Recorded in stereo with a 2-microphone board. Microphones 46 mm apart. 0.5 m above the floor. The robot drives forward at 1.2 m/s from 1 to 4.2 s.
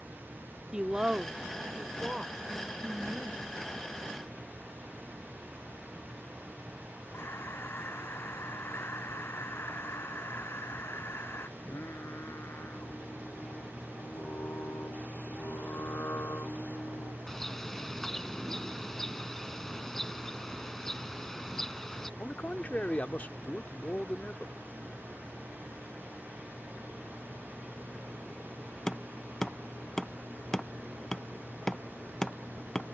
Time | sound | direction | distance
0.7 | a woman speaking | 20° right (ahead or behind) | ?
7.1 | breathing | 60° left (ahead or behind) | ?
11.6 | singing | 70° left (ahead or behind) | ?
17.3 | a bird | 10° left (ahead or behind) | ?
22.2 | a man speaking | 35° left (ahead or behind) | ?
28.9 | hammering | 10° left (ahead or behind) | ?